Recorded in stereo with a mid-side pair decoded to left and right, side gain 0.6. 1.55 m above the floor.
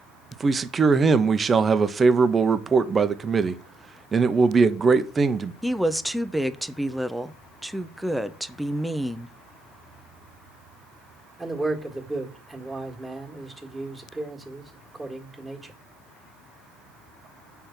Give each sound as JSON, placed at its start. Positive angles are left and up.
{"t": 0.3, "sound": "a man speaking", "azimuth_deg": -25, "distance_m": 0.7}
{"t": 5.6, "sound": "a woman speaking", "azimuth_deg": 0, "distance_m": 0.6}
{"t": 11.4, "sound": "a man speaking", "azimuth_deg": -5, "distance_m": 1.8}